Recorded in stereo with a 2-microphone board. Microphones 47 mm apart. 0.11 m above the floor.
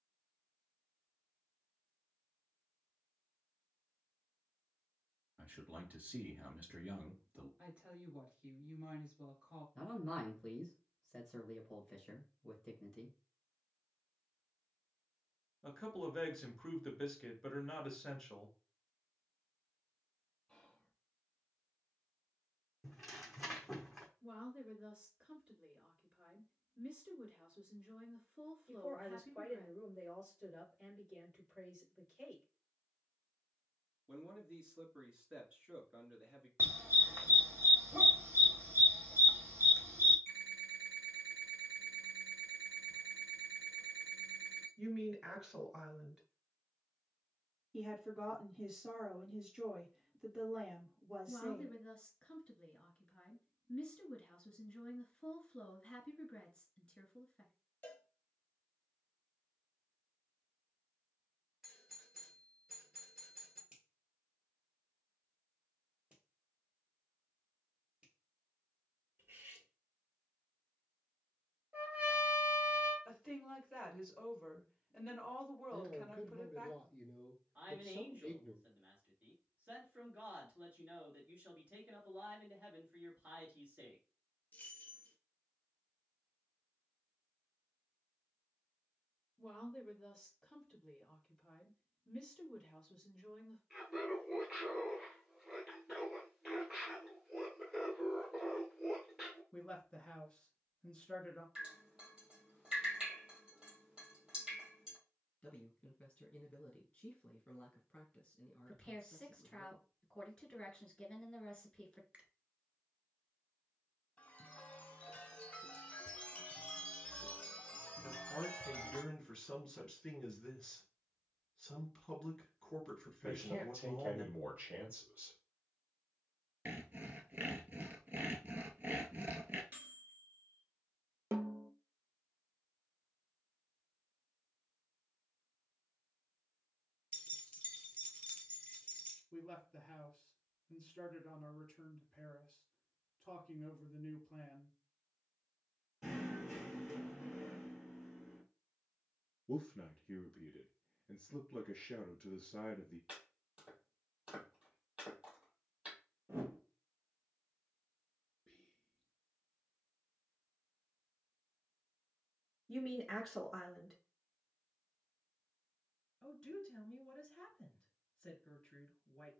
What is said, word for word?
I should like to see how Mister Young, the I tell you what, Hugh, you might as well call. "I don't mind, please," said Sir Leopold Fisher, with dignity. A couple of eggs improve the biscuit, but are not essential. While they were thus comfortably occupied, Mister Woodhouse was enjoying a full flow Before of I was happy quite in the room, they all stood up and began to praise the cake. When one of these slippery steps shook under the heavy... You mean Axel Island. He had forgotten his sorrow in his joy that the lamb was saved. While they were thus comfortably occupied, Mister Woodhouse was enjoying a full flow of happy regrets and tearful affection. A thing like that is over, and then all the world oh, cannot put it back. Lot, you know. I'm an so angel, ignorant. Said the Master Thief, sent from God to let you know that you shall be taken up alive into heaven for your piety's sake. While they were thus comfortably occupied, Mister Woodhouse was enjoying the... No matter what, y'all, I can come and get you whenever I want to. We left the house and started on... W confessed her inability, chiefly from lack of practice in the art Prepare of six trout living. According to directions given in the recipe for... Her heart may yearn for some such thing as this. Some public corporate profession. They can't take any more chances. We left the house and started on our return to Paris, talking over the new plan. Wolf Night, he repeated, and slipped like a shadow to the side of the... You mean Axel Island. Oh, do tell me what has happened, said Gertrude, white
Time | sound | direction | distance
5.4 | a man speaking | 35° right (ahead or behind) | 1.9 m
7.6 | a woman speaking | 25° right (ahead or behind) | 1.7 m
9.8 | a man speaking | 5° left (ahead or behind) | 1.7 m
15.6 | a man speaking | 10° left (ahead or behind) | 1.1 m
20.5 | whispering | 15° left (ahead or behind) | 2 m
22.8 | tearing paper | centre (ahead or behind) | 1.2 m
24.2 | a woman speaking | 20° right (ahead or behind) | 1.8 m
28.7 | a woman speaking | 10° right (ahead or behind) | 2.5 m
34.1 | a man speaking | 20° right (ahead or behind) | 1.3 m
36.6 | a dog barking | 60° right (ahead or behind) | 1.2 m
40.3 | an alarm clock | 5° right (ahead or behind) | 2.5 m
44.8 | a woman speaking | 5° right (ahead or behind) | 1.4 m
47.7 | a woman speaking | 20° right (ahead or behind) | 1.6 m
51.3 | a woman speaking | 25° left (ahead or behind) | 1.2 m
57.8 | a cowbell | 35° left (ahead or behind) | 0.8 m
61.6 | a doorbell | 5° right (ahead or behind) | 1.9 m
63.7 | a finger snap | 20° right (ahead or behind) | 2 m
69.2 | cutlery clinking | 55° right (ahead or behind) | 1.1 m
71.7 | a trumpet | 35° right (ahead or behind) | 0.8 m
73.0 | a woman speaking | 5° right (ahead or behind) | 2 m
75.7 | a man speaking | 10° left (ahead or behind) | 2.5 m
77.5 | a man speaking | 30° right (ahead or behind) | 1.7 m
84.5 | keys jangling | 35° left (ahead or behind) | 1.0 m
89.4 | a woman speaking | centre (ahead or behind) | 3 m
93.7 | laughter | 5° right (ahead or behind) | 1.4 m
99.5 | a man speaking | 20° left (ahead or behind) | 1.4 m
101.5 | dripping | 15° right (ahead or behind) | 3 m
105.4 | a man speaking | 25° left (ahead or behind) | 1.3 m
108.7 | a woman speaking | 15° left (ahead or behind) | 1.6 m
112.1 | a finger snap | 25° right (ahead or behind) | 1.0 m
114.2 | a chime | 25° left (ahead or behind) | 1.1 m
118.0 | a man speaking | 15° left (ahead or behind) | 1.6 m
123.2 | a man speaking | 30° right (ahead or behind) | 2.0 m
126.7 | sawing | 40° right (ahead or behind) | 0.6 m
129.7 | a microwave | 40° right (ahead or behind) | 1.6 m
131.3 | a snare drum | 70° right (ahead or behind) | 0.6 m
137.1 | keys jangling | 20° left (ahead or behind) | 1.4 m
139.3 | a man speaking | 5° left (ahead or behind) | 3 m
146.0 | knocking | 5° right (ahead or behind) | 1.6 m
149.5 | a man speaking | 20° left (ahead or behind) | 1.7 m
153.1 | chopping | 20° right (ahead or behind) | 3 m
156.3 | a whoosh | 60° right (ahead or behind) | 1.2 m
158.5 | whispering | 15° left (ahead or behind) | 2.5 m
162.7 | a woman speaking | centre (ahead or behind) | 1.1 m
166.2 | a woman speaking | 10° left (ahead or behind) | 1.6 m